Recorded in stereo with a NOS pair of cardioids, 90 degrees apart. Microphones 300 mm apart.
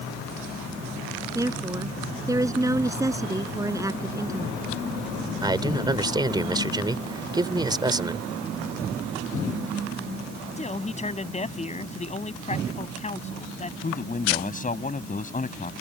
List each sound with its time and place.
1.4 s a woman speaking: 10° right
5.4 s a man speaking: 15° right
10.6 s a man speaking: 20° left
13.8 s a man speaking: 25° left